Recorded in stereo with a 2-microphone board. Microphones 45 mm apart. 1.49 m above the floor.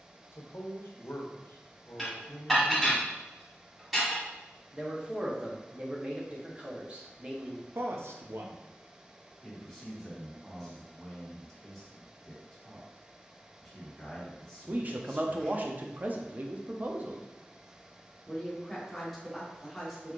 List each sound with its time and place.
0.3 s a man speaking: 70° left (ahead or behind), 0.8 m
2.0 s dishes clattering: 5° right (ahead or behind), 1.7 m
4.7 s a man speaking: 30° right (ahead or behind), 0.8 m
7.8 s a man speaking: 70° right (ahead or behind), 0.6 m
9.4 s a man speaking: 5° left (ahead or behind), 1.8 m
14.7 s a man speaking: 40° right (ahead or behind), 0.5 m
18.3 s a woman speaking: centre (ahead or behind), 1.2 m